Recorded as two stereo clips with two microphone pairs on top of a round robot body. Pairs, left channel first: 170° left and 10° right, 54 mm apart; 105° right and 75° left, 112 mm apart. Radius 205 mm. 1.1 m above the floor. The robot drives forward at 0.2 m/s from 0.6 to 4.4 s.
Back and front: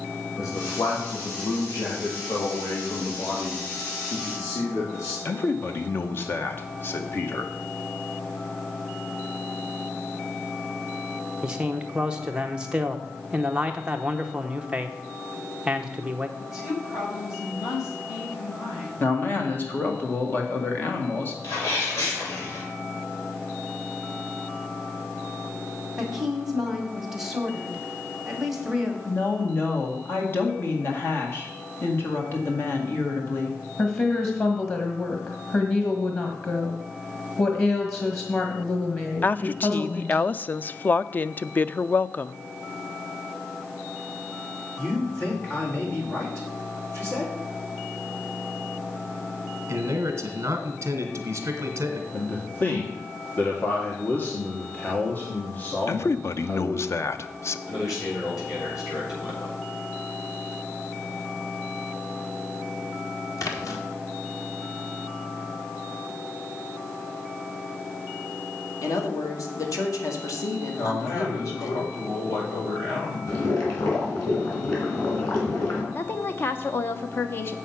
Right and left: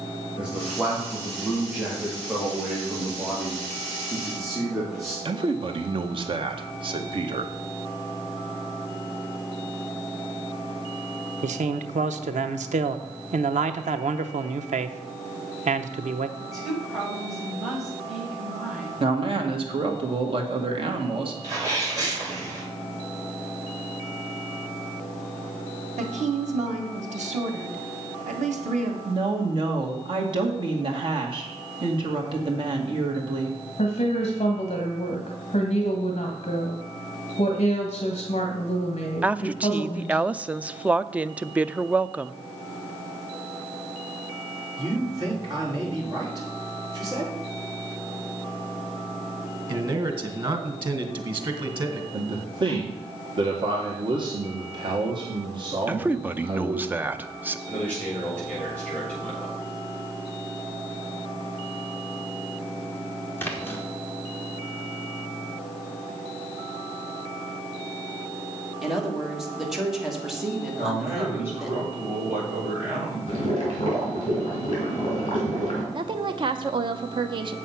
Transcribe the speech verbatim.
As the flap of the blue jacket fell away from the body, he could see that the... Everybody knows that, said Peter. He seemed close to them still, in the light of that wonderful new faith, and to be with. Two problems must be in mind. Now man is corruptible like other animals. The king's mind was disordered. At least three of them. No, no, I don't mean the hash, interrupted the man irritably. Her fingers fumbled at her work. Her needle would not go. What ailed so smart a little maid? After tea, the Allisons flocked in to bid her welcome. You think I may be right, she said. A narrative not intended to be strictly technical. And to think that if I had listened to the talents from Solomon... Everybody knows that. Another statement altogether is directed to my mouth. In other words, the church has proceeded on man is corruptible like other animals. Nothing like castor oil for purgation.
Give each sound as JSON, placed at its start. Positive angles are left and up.
{"t": 0.4, "sound": "a man speaking", "azimuth_deg": 155, "distance_m": 2.5}
{"t": 5.2, "sound": "a man speaking", "azimuth_deg": 120, "distance_m": 0.8}
{"t": 11.4, "sound": "a man speaking", "azimuth_deg": 65, "distance_m": 0.7}
{"t": 16.4, "sound": "a woman speaking", "azimuth_deg": 165, "distance_m": 6.5}
{"t": 19.0, "sound": "a man speaking", "azimuth_deg": 115, "distance_m": 1.6}
{"t": 21.4, "sound": "a sneeze", "azimuth_deg": 135, "distance_m": 5.5}
{"t": 26.0, "sound": "a woman speaking", "azimuth_deg": 75, "distance_m": 1.8}
{"t": 29.1, "sound": "a woman speaking", "azimuth_deg": 120, "distance_m": 2.0}
{"t": 33.8, "sound": "a woman speaking", "azimuth_deg": -140, "distance_m": 1.7}
{"t": 39.2, "sound": "a woman speaking", "azimuth_deg": 150, "distance_m": 0.5}
{"t": 44.8, "sound": "a man speaking", "azimuth_deg": 130, "distance_m": 4.5}
{"t": 49.7, "sound": "a man speaking", "azimuth_deg": 30, "distance_m": 1.6}
{"t": 52.1, "sound": "a man speaking", "azimuth_deg": 120, "distance_m": 1.6}
{"t": 55.9, "sound": "a man speaking", "azimuth_deg": 145, "distance_m": 0.8}
{"t": 57.7, "sound": "a man speaking", "azimuth_deg": 175, "distance_m": 6.5}
{"t": 63.4, "sound": "a splash", "azimuth_deg": 180, "distance_m": 1.7}
{"t": 68.8, "sound": "a woman speaking", "azimuth_deg": 160, "distance_m": 2.0}
{"t": 70.8, "sound": "a man speaking", "azimuth_deg": 145, "distance_m": 6.0}
{"t": 73.3, "sound": "boiling", "azimuth_deg": -160, "distance_m": 3.5}
{"t": 75.9, "sound": "a woman speaking", "azimuth_deg": 120, "distance_m": 0.6}